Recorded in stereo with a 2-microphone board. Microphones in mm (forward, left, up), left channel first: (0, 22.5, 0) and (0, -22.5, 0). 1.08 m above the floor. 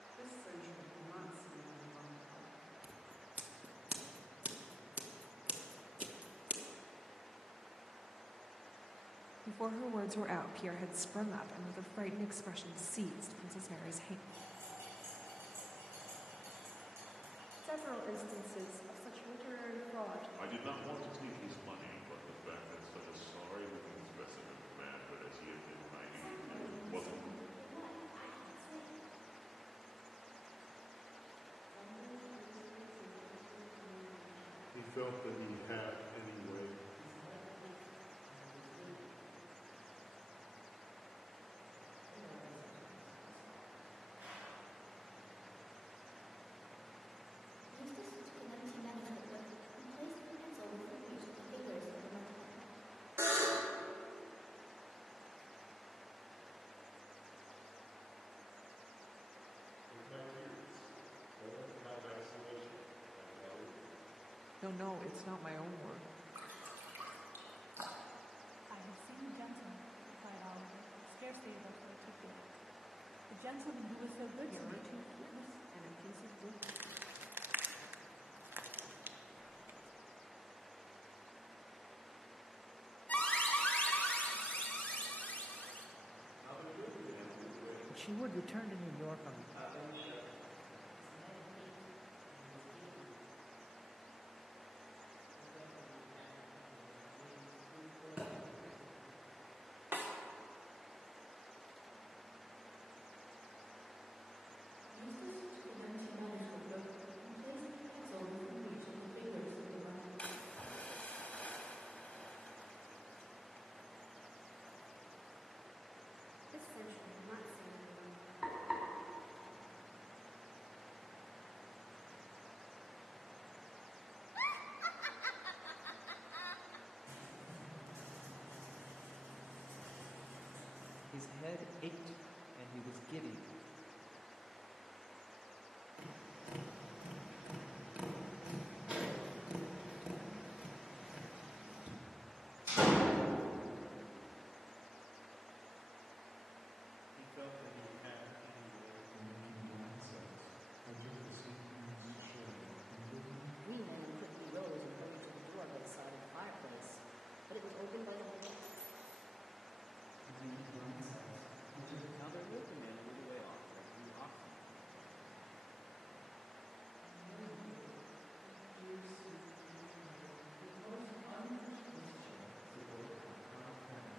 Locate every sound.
0.2 s a woman speaking: 10° right (ahead or behind), 2.5 m
2.8 s scissors: 35° right (ahead or behind), 1.1 m
9.5 s a woman speaking: 5° right (ahead or behind), 0.6 m
14.3 s cutlery clinking: 90° right, 5.5 m
17.6 s a woman speaking: centre (ahead or behind), 1.3 m
20.4 s a man speaking: 25° right (ahead or behind), 1.9 m
26.1 s a woman speaking: 5° right (ahead or behind), 5 m
31.7 s a woman speaking: 5° left (ahead or behind), 3 m
34.7 s a man speaking: 75° left (ahead or behind), 0.9 m
37.0 s a man speaking: 60° right (ahead or behind), 3.5 m
42.1 s a man speaking: 45° right (ahead or behind), 5 m
44.2 s a gunshot: 30° right (ahead or behind), 3.5 m
47.7 s a woman speaking: 5° left (ahead or behind), 3 m
53.2 s a buzzer: 80° right, 2 m
59.9 s a man speaking: 10° right (ahead or behind), 5 m
64.6 s a woman speaking: 20° right (ahead or behind), 0.7 m
66.3 s dripping: 55° right (ahead or behind), 2 m
68.7 s a woman speaking: 55° right (ahead or behind), 0.9 m
74.5 s a woman speaking: 5° left (ahead or behind), 1.3 m
76.6 s crumpling: 50° right (ahead or behind), 0.6 m
83.1 s an alarm: 35° left (ahead or behind), 1.6 m
86.4 s a man speaking: 65° right (ahead or behind), 3.5 m
87.9 s a man speaking: centre (ahead or behind), 0.6 m
89.5 s a man speaking: 65° right (ahead or behind), 4 m
90.9 s a man speaking: 20° right (ahead or behind), 5.5 m
95.4 s a man speaking: 5° right (ahead or behind), 3 m
98.2 s a thud: 35° right (ahead or behind), 3 m
99.9 s a snare drum: 50° right (ahead or behind), 1.7 m
104.9 s a woman speaking: 65° right (ahead or behind), 4 m
110.2 s a splash: 30° left (ahead or behind), 1.1 m
116.5 s a woman speaking: 55° right (ahead or behind), 2 m
118.4 s frying: 20° right (ahead or behind), 4 m
124.3 s a giggle: 50° left (ahead or behind), 0.5 m
127.1 s writing: 75° right (ahead or behind), 3 m
131.1 s a man speaking: 20° left (ahead or behind), 0.7 m
136.0 s tapping: 25° right (ahead or behind), 1.6 m
142.7 s a door slam: 60° right (ahead or behind), 3.5 m
147.2 s a man speaking: 45° right (ahead or behind), 1.5 m
149.1 s a man speaking: 65° right (ahead or behind), 2.5 m
153.6 s a woman speaking: 70° right (ahead or behind), 1.3 m
158.4 s a dropped coin: 70° right (ahead or behind), 4.5 m
160.3 s a man speaking: 70° right (ahead or behind), 5.5 m
162.2 s a man speaking: 50° left (ahead or behind), 0.7 m
167.0 s a woman speaking: 90° right, 3.5 m
171.9 s a man speaking: 70° right (ahead or behind), 6 m